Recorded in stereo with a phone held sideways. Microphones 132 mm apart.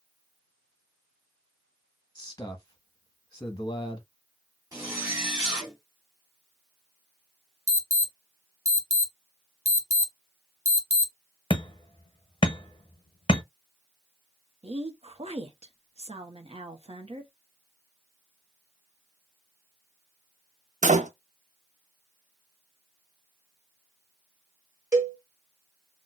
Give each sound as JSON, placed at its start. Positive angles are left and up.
{"t": 2.1, "sound": "a man speaking", "side_deg": 30, "distance_m": 0.8}
{"t": 4.7, "sound": "a zipper", "side_deg": -30, "distance_m": 1.7}
{"t": 7.7, "sound": "an alarm", "side_deg": -60, "distance_m": 0.5}
{"t": 11.5, "sound": "hammering", "side_deg": 40, "distance_m": 0.6}
{"t": 14.6, "sound": "a woman speaking", "side_deg": -55, "distance_m": 0.8}
{"t": 20.8, "sound": "a door slam", "side_deg": -80, "distance_m": 0.6}
{"t": 24.9, "sound": "a cowbell", "side_deg": -20, "distance_m": 1.1}